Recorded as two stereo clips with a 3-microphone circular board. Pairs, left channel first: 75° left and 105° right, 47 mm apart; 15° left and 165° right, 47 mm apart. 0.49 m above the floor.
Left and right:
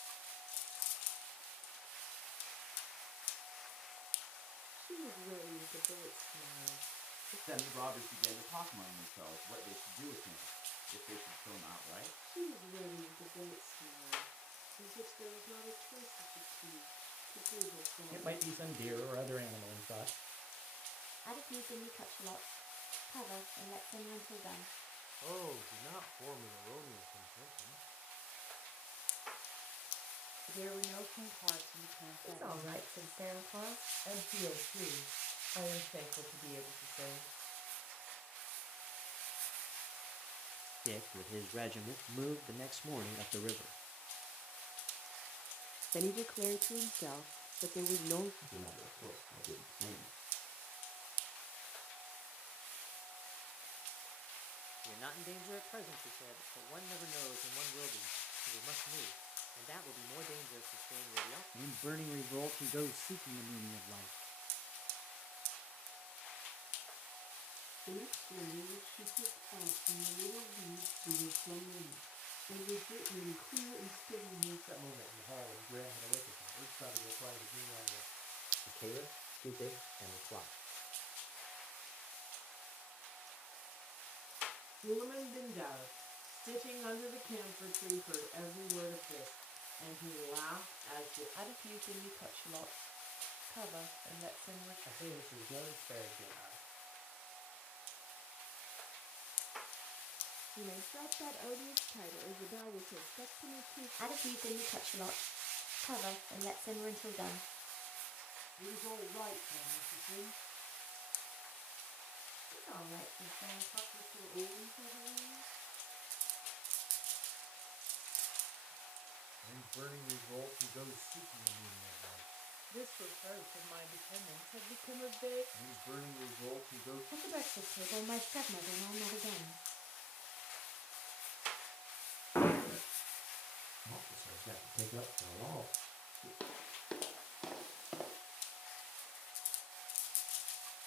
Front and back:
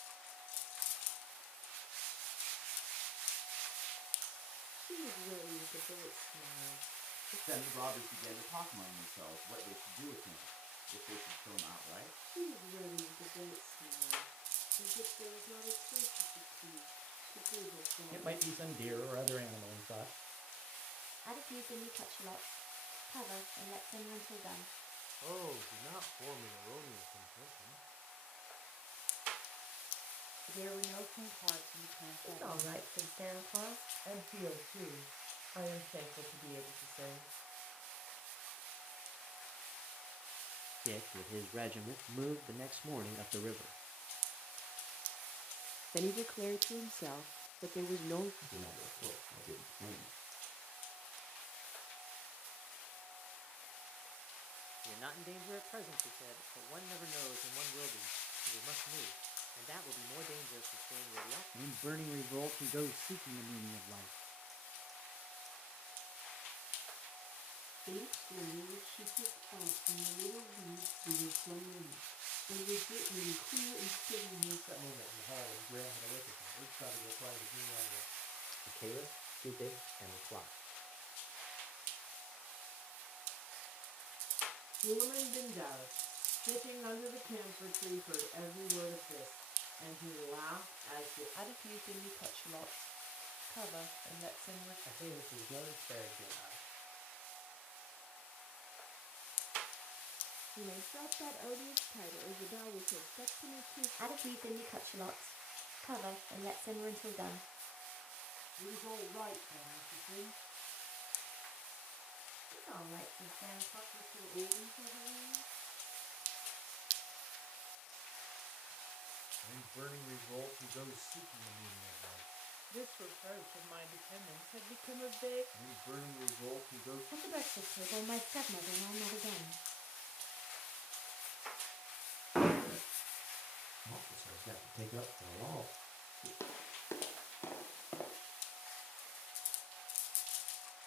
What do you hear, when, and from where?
4.8 s a woman speaking: 135° right, 1.9 m
7.5 s a man speaking: 165° right, 3 m
12.2 s a woman speaking: 175° left, 5.5 m
18.1 s a man speaking: 130° right, 2 m
21.2 s a woman speaking: 120° left, 3 m
25.2 s a man speaking: straight behind, 1.5 m
30.5 s a woman speaking: 45° left, 3 m
32.2 s a woman speaking: 115° right, 2.5 m
34.0 s a woman speaking: 170° left, 2.5 m
40.9 s a man speaking: 170° left, 1.3 m
45.9 s a woman speaking: 60° left, 0.9 m
48.4 s a man speaking: 155° left, 3.5 m
54.9 s a man speaking: 130° left, 1.0 m
61.5 s a man speaking: 175° left, 0.7 m
67.9 s a woman speaking: 120° left, 5 m
74.7 s a man speaking: 170° left, 4.5 m
78.7 s a man speaking: 75° left, 1.8 m
84.8 s a woman speaking: 175° right, 4.5 m
91.3 s a woman speaking: 55° right, 2 m
94.8 s a man speaking: 125° right, 2.5 m
100.6 s a woman speaking: 55° left, 1.3 m
104.0 s a woman speaking: 175° left, 3 m
108.6 s a woman speaking: 110° left, 4.5 m
112.5 s a woman speaking: 100° left, 5 m
113.9 s a woman speaking: straight behind, 4.5 m
119.4 s a man speaking: 80° right, 2.5 m
122.7 s a woman speaking: 125° right, 1.8 m
125.5 s a man speaking: 140° left, 2 m
127.1 s a woman speaking: 130° right, 2.0 m
132.3 s hammering: 110° left, 2 m
133.8 s a man speaking: 135° right, 4 m
136.4 s footsteps: 20° left, 1.4 m; by 138.2 s 30° right, 1.3 m